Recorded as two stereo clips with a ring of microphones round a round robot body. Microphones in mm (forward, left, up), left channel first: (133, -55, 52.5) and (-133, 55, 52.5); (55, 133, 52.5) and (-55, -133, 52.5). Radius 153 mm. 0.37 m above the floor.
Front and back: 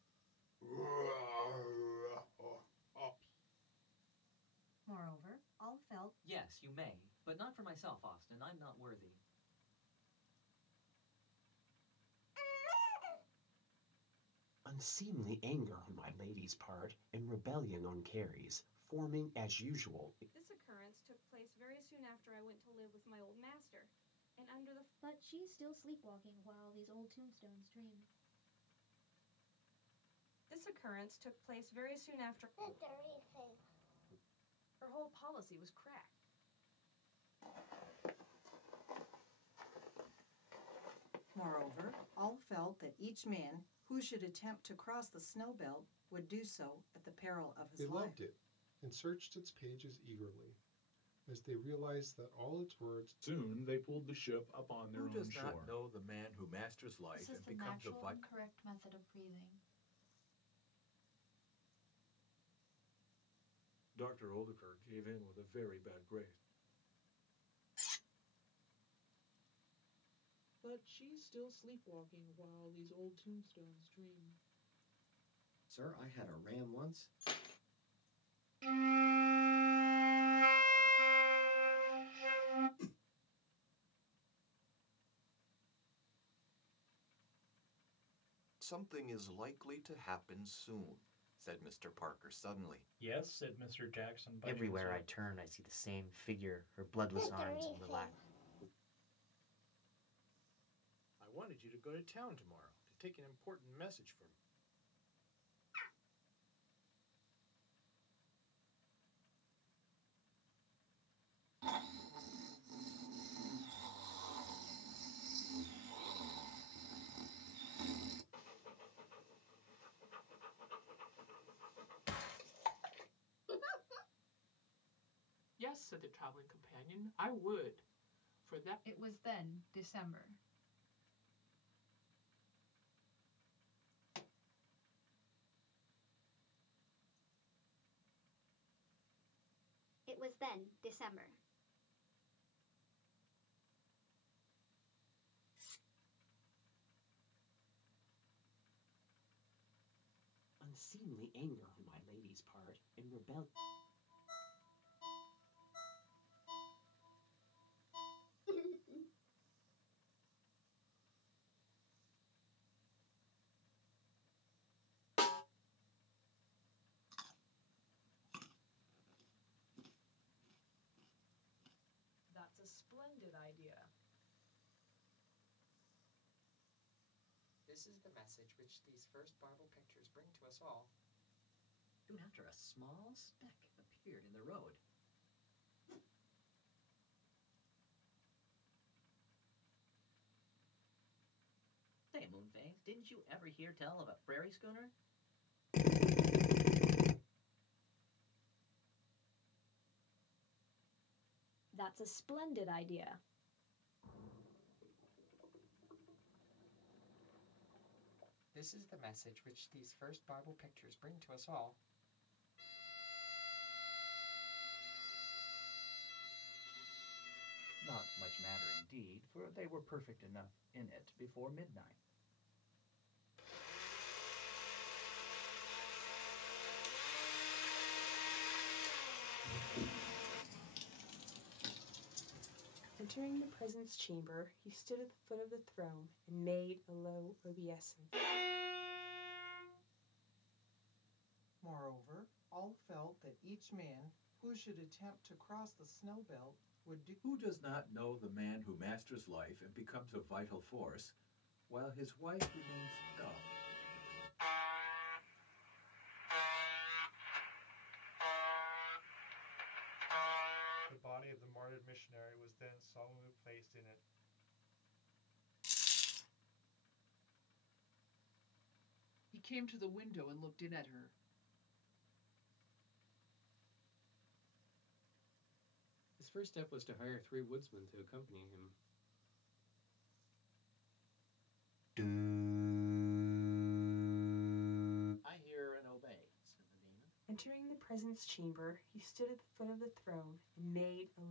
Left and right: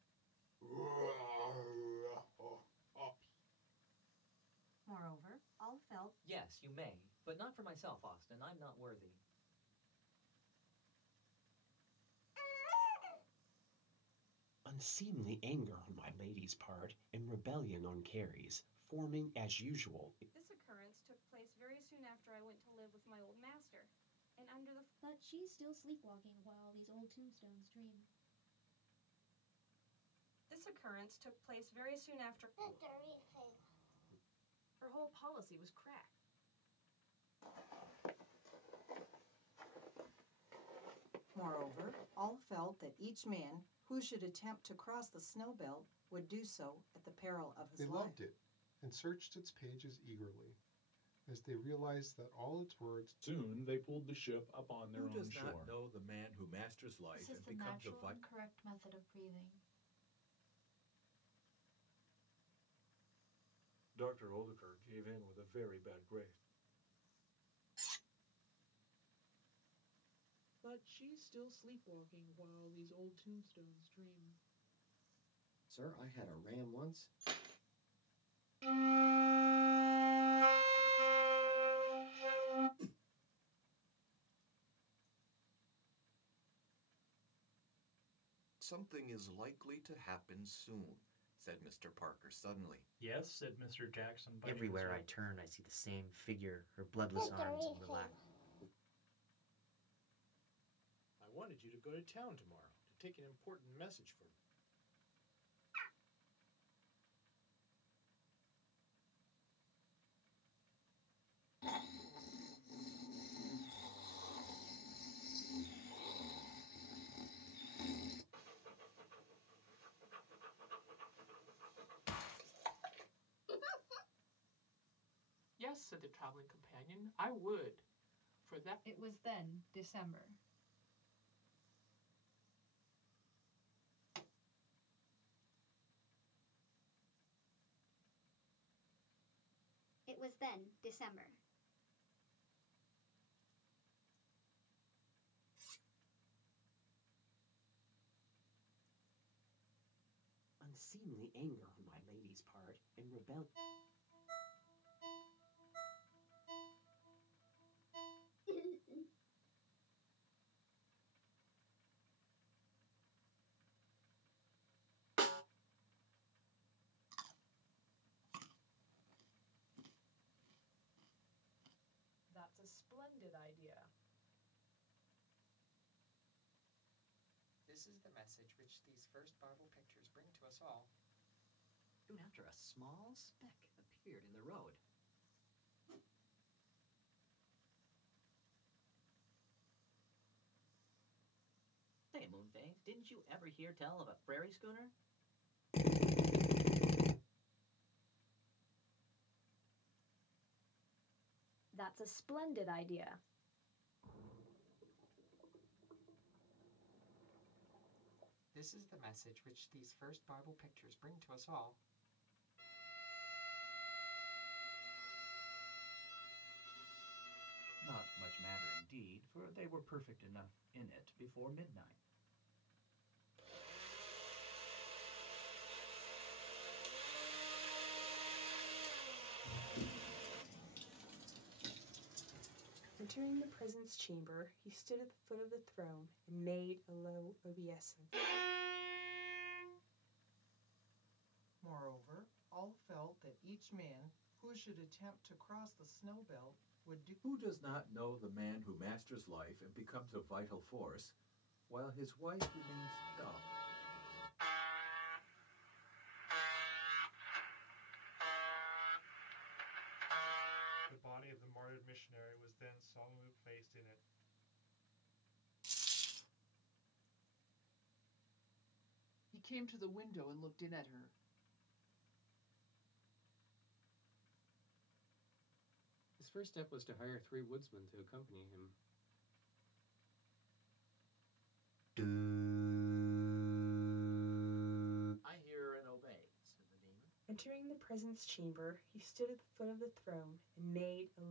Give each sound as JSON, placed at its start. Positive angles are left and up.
{"t": 0.6, "sound": "laughter", "azimuth_deg": -55, "distance_m": 1.1}
{"t": 3.2, "sound": "whispering", "azimuth_deg": -35, "distance_m": 1.5}
{"t": 4.9, "sound": "a woman speaking", "azimuth_deg": -80, "distance_m": 2.5}
{"t": 6.2, "sound": "a man speaking", "azimuth_deg": -55, "distance_m": 2.0}
{"t": 12.4, "sound": "a baby crying", "azimuth_deg": 25, "distance_m": 1.1}
{"t": 14.7, "sound": "a woman speaking", "azimuth_deg": -140, "distance_m": 0.8}
{"t": 20.3, "sound": "a woman speaking", "azimuth_deg": -65, "distance_m": 2.0}
{"t": 25.0, "sound": "a woman speaking", "azimuth_deg": -130, "distance_m": 1.3}
{"t": 30.5, "sound": "a woman speaking", "azimuth_deg": -70, "distance_m": 2.0}
{"t": 32.6, "sound": "a child speaking", "azimuth_deg": -105, "distance_m": 1.1}
{"t": 34.8, "sound": "a woman speaking", "azimuth_deg": -95, "distance_m": 1.4}
{"t": 37.4, "sound": "footsteps", "azimuth_deg": 45, "distance_m": 1.3}
{"t": 41.4, "sound": "a woman speaking", "azimuth_deg": -45, "distance_m": 1.3}
{"t": 47.8, "sound": "a man speaking", "azimuth_deg": 125, "distance_m": 1.4}
{"t": 53.2, "sound": "a man speaking", "azimuth_deg": 10, "distance_m": 1.4}
{"t": 55.0, "sound": "a man speaking", "azimuth_deg": -105, "distance_m": 0.9}
{"t": 57.1, "sound": "a woman speaking", "azimuth_deg": -55, "distance_m": 2.5}
{"t": 64.0, "sound": "a man speaking", "azimuth_deg": -65, "distance_m": 1.4}
{"t": 67.8, "sound": "cutlery clinking", "azimuth_deg": -35, "distance_m": 1.6}
{"t": 70.6, "sound": "a woman speaking", "azimuth_deg": -75, "distance_m": 1.1}
{"t": 75.7, "sound": "a man speaking", "azimuth_deg": -5, "distance_m": 1.2}
{"t": 77.2, "sound": "keys jangling", "azimuth_deg": -65, "distance_m": 0.5}
{"t": 78.6, "sound": "a flute", "azimuth_deg": -165, "distance_m": 0.6}
{"t": 82.8, "sound": "a whoosh", "azimuth_deg": -40, "distance_m": 0.9}
{"t": 88.6, "sound": "a man speaking", "azimuth_deg": -110, "distance_m": 0.9}
{"t": 93.0, "sound": "a man speaking", "azimuth_deg": 30, "distance_m": 1.6}
{"t": 94.5, "sound": "a man speaking", "azimuth_deg": -105, "distance_m": 1.1}
{"t": 97.2, "sound": "a child speaking", "azimuth_deg": 10, "distance_m": 0.7}
{"t": 101.2, "sound": "a man speaking", "azimuth_deg": 55, "distance_m": 1.1}
{"t": 105.7, "sound": "a bird", "azimuth_deg": -75, "distance_m": 1.1}
{"t": 111.6, "sound": "snoring", "azimuth_deg": 125, "distance_m": 0.5}
{"t": 118.3, "sound": "breathing", "azimuth_deg": -75, "distance_m": 1.6}
{"t": 122.1, "sound": "a gunshot", "azimuth_deg": 30, "distance_m": 0.5}
{"t": 123.5, "sound": "a giggle", "azimuth_deg": 60, "distance_m": 0.8}
{"t": 125.6, "sound": "a woman speaking", "azimuth_deg": -25, "distance_m": 1.8}
{"t": 128.8, "sound": "a woman speaking", "azimuth_deg": -45, "distance_m": 1.8}
{"t": 134.2, "sound": "a pop", "azimuth_deg": -75, "distance_m": 2.5}
{"t": 140.1, "sound": "a woman speaking", "azimuth_deg": 80, "distance_m": 1.1}
{"t": 145.6, "sound": "cutlery clinking", "azimuth_deg": -75, "distance_m": 1.5}
{"t": 150.6, "sound": "a woman speaking", "azimuth_deg": -45, "distance_m": 0.8}
{"t": 153.6, "sound": "a ringtone", "azimuth_deg": -55, "distance_m": 1.0}
{"t": 158.5, "sound": "laughter", "azimuth_deg": 10, "distance_m": 1.1}
{"t": 165.2, "sound": "a snare drum", "azimuth_deg": -85, "distance_m": 1.7}
{"t": 167.1, "sound": "chewing", "azimuth_deg": -110, "distance_m": 0.9}
{"t": 172.3, "sound": "a woman speaking", "azimuth_deg": -35, "distance_m": 1.8}
{"t": 177.7, "sound": "a man speaking", "azimuth_deg": -70, "distance_m": 2.0}
{"t": 182.1, "sound": "a man speaking", "azimuth_deg": -20, "distance_m": 1.4}
{"t": 185.9, "sound": "a whoosh", "azimuth_deg": -75, "distance_m": 1.9}
{"t": 192.1, "sound": "a man speaking", "azimuth_deg": -50, "distance_m": 1.8}
{"t": 195.7, "sound": "a drill", "azimuth_deg": 15, "distance_m": 0.5}
{"t": 201.7, "sound": "a woman speaking", "azimuth_deg": -10, "distance_m": 0.8}
{"t": 204.0, "sound": "a splash", "azimuth_deg": -60, "distance_m": 1.0}
{"t": 208.5, "sound": "a man speaking", "azimuth_deg": -80, "distance_m": 2.5}
{"t": 212.6, "sound": "a violin", "azimuth_deg": -10, "distance_m": 1.0}
{"t": 217.8, "sound": "a man speaking", "azimuth_deg": -95, "distance_m": 2.5}
{"t": 223.4, "sound": "a blender", "azimuth_deg": -45, "distance_m": 0.6}
{"t": 229.4, "sound": "running footsteps", "azimuth_deg": 70, "distance_m": 0.7}
{"t": 233.0, "sound": "a woman speaking", "azimuth_deg": -65, "distance_m": 1.1}
{"t": 238.1, "sound": "a violin", "azimuth_deg": -100, "distance_m": 1.4}
{"t": 241.6, "sound": "a woman speaking", "azimuth_deg": -70, "distance_m": 1.8}
{"t": 247.2, "sound": "a man speaking", "azimuth_deg": -40, "distance_m": 1.2}
{"t": 252.4, "sound": "an alarm", "azimuth_deg": 5, "distance_m": 0.8}
{"t": 254.4, "sound": "a buzzer", "azimuth_deg": -55, "distance_m": 2.5}
{"t": 260.9, "sound": "a man speaking", "azimuth_deg": 35, "distance_m": 1.4}
{"t": 265.6, "sound": "a dropped coin", "azimuth_deg": -35, "distance_m": 0.7}
{"t": 269.3, "sound": "a woman speaking", "azimuth_deg": 0, "distance_m": 0.9}
{"t": 276.2, "sound": "a man speaking", "azimuth_deg": 15, "distance_m": 0.9}
{"t": 282.0, "sound": "singing", "azimuth_deg": -85, "distance_m": 2.5}
{"t": 285.2, "sound": "a man speaking", "azimuth_deg": -90, "distance_m": 1.9}
{"t": 287.3, "sound": "a woman speaking", "azimuth_deg": -50, "distance_m": 2.0}